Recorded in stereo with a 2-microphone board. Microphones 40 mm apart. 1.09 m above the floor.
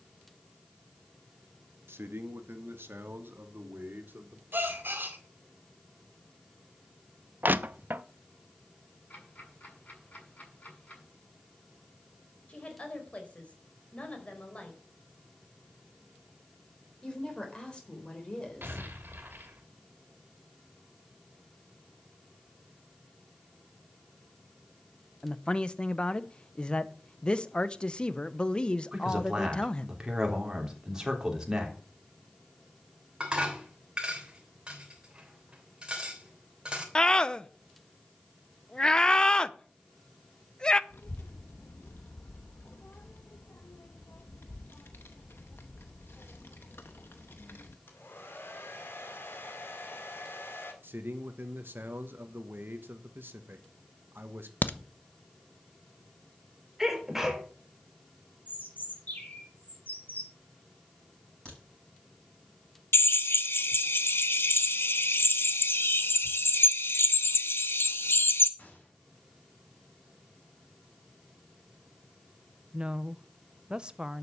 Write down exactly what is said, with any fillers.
Sitting within the sounds of the waves of the She had other places, none of them alike. You've never asked me what it is. And the funniest thing about it is that this arch deceiver believes Quick all that flash, they tell him. A pair of arms encircled his neck. Ah! Ah! Yeah. Sitting within the sounds of the waves of the Pacific, I was No, thus far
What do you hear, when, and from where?
1.9 s a man speaking: 80° right, 1.3 m; by 4.4 s 60° right (ahead or behind), 2.5 m
4.5 s a gasp: 60° right (ahead or behind), 3 m
7.4 s crushing: 55° right (ahead or behind), 0.7 m
9.1 s ticking: 40° left (ahead or behind), 7.5 m
12.5 s a woman speaking: 35° left (ahead or behind), 4 m
17.0 s a woman speaking: 25° left (ahead or behind), 3.5 m
18.6 s an explosion: 65° right (ahead or behind), 2.5 m
25.2 s a man speaking: 25° left (ahead or behind), 0.8 m
28.9 s a man speaking: 20° right (ahead or behind), 3.5 m
33.2 s dishes clattering: 25° right (ahead or behind), 3 m
37.0 s a scream: 20° left (ahead or behind), 0.7 m
40.9 s a child speaking: 75° left (ahead or behind), 0.7 m
47.9 s a hair dryer: 75° left (ahead or behind), 2.5 m
50.8 s a man speaking: 65° right (ahead or behind), 1.2 m
54.6 s a crack: 55° left (ahead or behind), 0.9 m
56.8 s a sneeze: 5° right (ahead or behind), 5 m
58.5 s a bird: 50° left (ahead or behind), 3.5 m
61.5 s a crack: 30° left (ahead or behind), 6.5 m
62.9 s a drill: 80° left, 1.0 m
68.6 s a gunshot: 45° left (ahead or behind), 6 m
72.7 s a woman speaking: 25° right (ahead or behind), 0.6 m